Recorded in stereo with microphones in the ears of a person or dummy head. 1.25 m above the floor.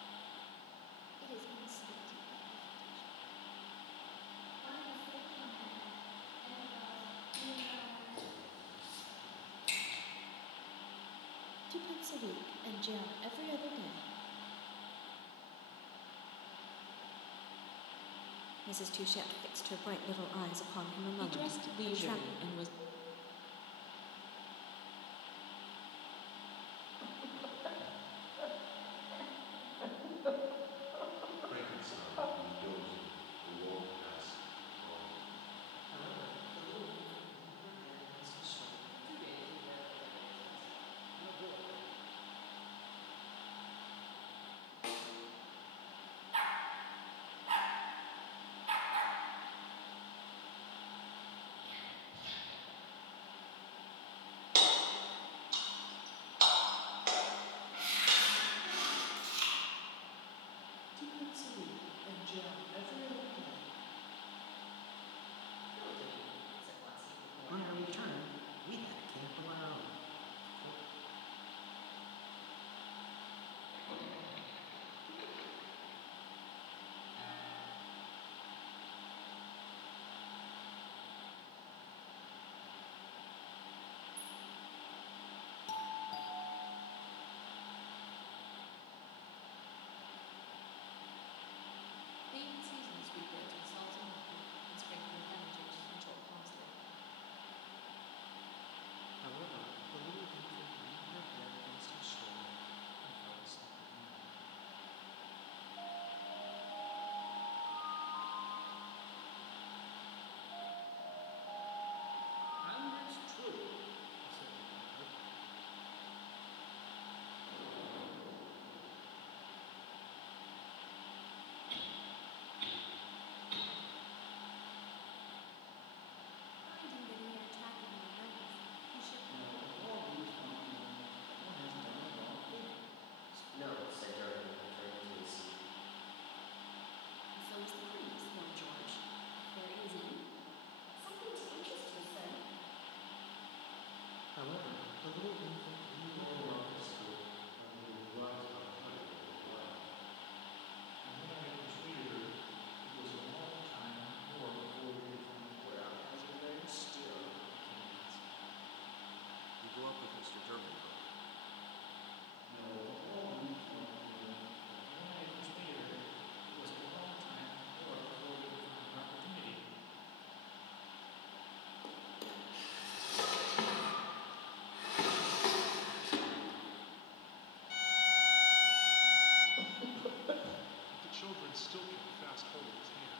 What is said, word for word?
It is instinctive. Two pence a week and jam every other day. Missus Touchette fixed her bright little eyes upon him a moment. He dressed leisurely and was... On our return, we had a camp of our own. Main seasonal sweetbreads with salt and water and sprinkling lemon juice and chopped parsley. However, the little infant leaned her head against his shoulder and fell asleep at night. And it's true, said the mother. No, said Durham, turning to his seat. So is the priest, Lord George. There is in. Something to interest you, son. However, the little infant leaned over on his school and he was right on top of the well. And when I persuaded her, it was a long time more before we could find the well, as it lay still. You go up with Mister Durham, though. No, all we want to do, when I persuaded her, it was a long time more before we could find an opportunity. The children still kept fast hold of his hand.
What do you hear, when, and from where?
1.2 s a woman speaking: 35° left (ahead or behind), 1.3 m
4.6 s a woman speaking: 35° right (ahead or behind), 4 m
7.3 s footsteps: 70° left (ahead or behind), 3.5 m; by 10.0 s 30° left (ahead or behind), 3.5 m
11.7 s a woman speaking: 35° right (ahead or behind), 0.6 m
18.7 s a woman speaking: 15° left (ahead or behind), 0.9 m
21.2 s a woman speaking: 25° left (ahead or behind), 0.8 m
22.8 s a cowbell: 15° left (ahead or behind), 4.5 m
27.0 s laughter: 5° right (ahead or behind), 1.2 m
31.5 s a man speaking: 70° right (ahead or behind), 2 m
35.9 s a man speaking: 30° left (ahead or behind), 3.5 m
38.8 s a man speaking: 55° right (ahead or behind), 0.8 m
44.8 s a snare drum: 40° left (ahead or behind), 1.3 m
46.3 s a dog barking: 35° right (ahead or behind), 0.9 m
51.6 s whispering: 85° right, 1.9 m
54.5 s hammering: 45° right (ahead or behind), 1.6 m
57.7 s a cupboard door: 45° right (ahead or behind), 2 m
59.2 s chewing: 65° right (ahead or behind), 1.9 m
61.0 s a woman speaking: 15° left (ahead or behind), 2 m
65.8 s a woman speaking: 50° left (ahead or behind), 4.5 m
67.5 s a man speaking: 85° right, 0.8 m
73.7 s a splash: 50° left (ahead or behind), 1.5 m
77.2 s a piano: 25° left (ahead or behind), 3 m
84.2 s keys jangling: 60° right (ahead or behind), 1.2 m
85.7 s a doorbell: 45° left (ahead or behind), 1.2 m
92.3 s a woman speaking: 60° left (ahead or behind), 1.7 m
99.2 s a man speaking: 55° left (ahead or behind), 1.0 m
105.8 s an alarm: 10° left (ahead or behind), 2.5 m
112.6 s a man speaking: 55° right (ahead or behind), 0.9 m
117.4 s an explosion: 65° left (ahead or behind), 3 m
121.7 s a whoosh: 50° right (ahead or behind), 1.6 m
126.7 s a woman speaking: 70° left (ahead or behind), 0.9 m
129.3 s a man speaking: 40° right (ahead or behind), 1.3 m
133.5 s a man speaking: 35° left (ahead or behind), 1.9 m
137.3 s a woman speaking: 70° left (ahead or behind), 1.5 m
141.0 s a woman speaking: centre (ahead or behind), 1.9 m
144.4 s a man speaking: 70° left (ahead or behind), 1.0 m
146.0 s a man speaking: 75° right (ahead or behind), 1.7 m
151.0 s a man speaking: 45° left (ahead or behind), 3 m
155.5 s a man speaking: 75° left (ahead or behind), 2 m
159.6 s a man speaking: 85° right, 0.5 m
162.5 s a man speaking: 70° right (ahead or behind), 2 m
164.8 s a man speaking: 80° left, 2 m
171.8 s a drawer: 60° left (ahead or behind), 1.7 m
177.7 s a violin: 45° left (ahead or behind), 0.6 m
179.6 s laughter: 25° right (ahead or behind), 0.5 m
180.9 s a man speaking: 5° left (ahead or behind), 1.0 m